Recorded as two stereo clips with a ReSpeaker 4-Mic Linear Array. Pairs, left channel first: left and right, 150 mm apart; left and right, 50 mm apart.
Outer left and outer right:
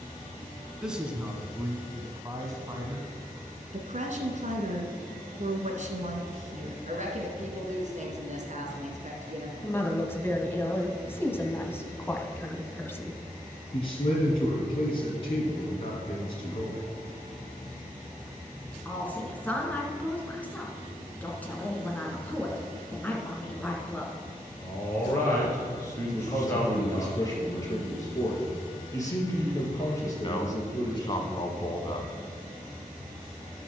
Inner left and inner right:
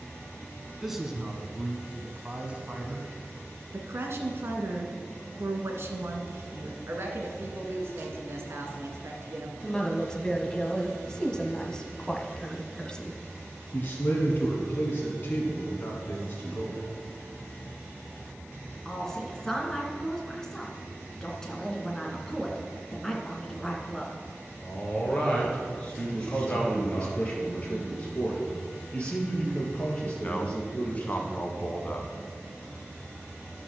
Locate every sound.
0.8 s a man speaking: 5° right (ahead or behind), 1.7 m; by 3.1 s 25° right (ahead or behind), 1.6 m
3.7 s a woman speaking: 55° right (ahead or behind), 1.7 m
6.9 s a woman speaking: 55° right (ahead or behind), 1.9 m
9.6 s a woman speaking: 15° left (ahead or behind), 1.2 m
13.7 s a man speaking: 40° left (ahead or behind), 1.9 m
18.9 s a woman speaking: 10° left (ahead or behind), 2 m
24.6 s a man speaking: 20° left (ahead or behind), 2.5 m
26.1 s a man speaking: 20° left (ahead or behind), 3.5 m
30.2 s a man speaking: 30° left (ahead or behind), 1.4 m